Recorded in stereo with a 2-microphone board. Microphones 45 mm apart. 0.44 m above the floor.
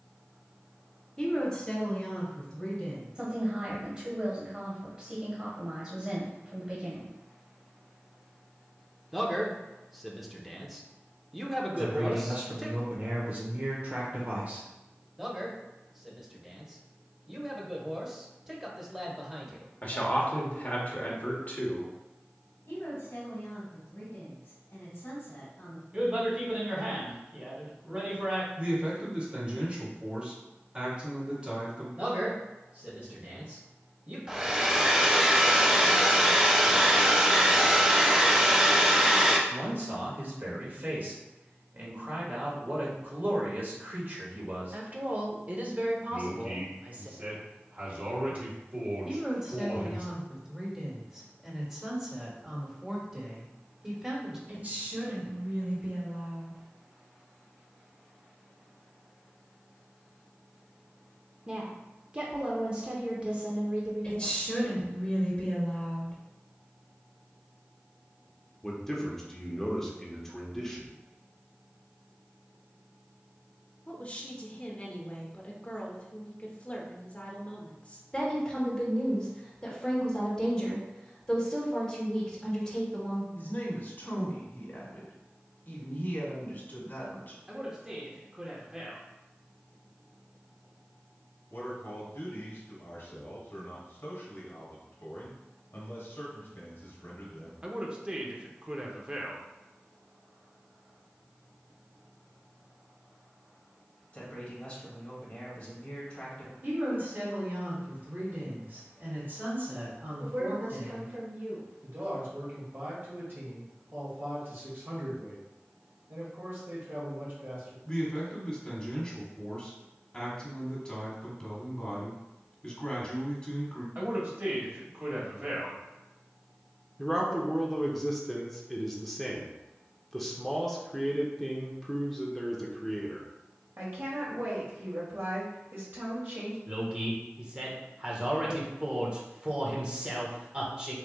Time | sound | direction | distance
1.2 | a woman speaking | 15° left (ahead or behind) | 0.9 m
3.1 | a woman speaking | 25° right (ahead or behind) | 1.6 m
9.1 | a man speaking | centre (ahead or behind) | 0.8 m
11.8 | a man speaking | 40° right (ahead or behind) | 1.0 m
15.2 | a man speaking | 10° right (ahead or behind) | 1.3 m
19.8 | a man speaking | 35° left (ahead or behind) | 1.1 m
22.7 | a woman speaking | 60° left (ahead or behind) | 2.5 m
25.9 | a man speaking | 30° right (ahead or behind) | 2 m
28.6 | a man speaking | 25° right (ahead or behind) | 1.8 m
32.0 | a man speaking | 30° right (ahead or behind) | 1.9 m
34.3 | a hair dryer | 15° right (ahead or behind) | 0.8 m
39.5 | a man speaking | 45° right (ahead or behind) | 1.6 m
44.7 | a woman speaking | 35° right (ahead or behind) | 0.9 m
46.1 | a man speaking | 35° right (ahead or behind) | 1.8 m
49.0 | a woman speaking | 10° right (ahead or behind) | 1.5 m
54.5 | a woman speaking | 40° right (ahead or behind) | 1.5 m
61.5 | a woman speaking | 25° right (ahead or behind) | 0.8 m
64.0 | a woman speaking | 20° left (ahead or behind) | 1.3 m
68.6 | a man speaking | 10° left (ahead or behind) | 0.9 m
73.9 | a woman speaking | 30° left (ahead or behind) | 0.9 m
78.1 | a woman speaking | 15° left (ahead or behind) | 1.5 m
83.3 | a woman speaking | 50° left (ahead or behind) | 1.7 m
87.5 | a man speaking | 10° right (ahead or behind) | 1.0 m
91.5 | a man speaking | 60° left (ahead or behind) | 1.9 m
97.6 | a man speaking | 20° right (ahead or behind) | 0.7 m
104.1 | a man speaking | 25° left (ahead or behind) | 2 m
106.6 | a woman speaking | 50° right (ahead or behind) | 2.5 m
110.2 | a woman speaking | 60° right (ahead or behind) | 2 m
111.8 | a man speaking | 55° right (ahead or behind) | 2.0 m
117.8 | a man speaking | 15° left (ahead or behind) | 1.5 m
124.0 | a man speaking | 45° right (ahead or behind) | 2.0 m
127.0 | a man speaking | 5° left (ahead or behind) | 0.7 m
133.8 | a woman speaking | 55° right (ahead or behind) | 2 m
136.7 | a man speaking | 25° right (ahead or behind) | 1.2 m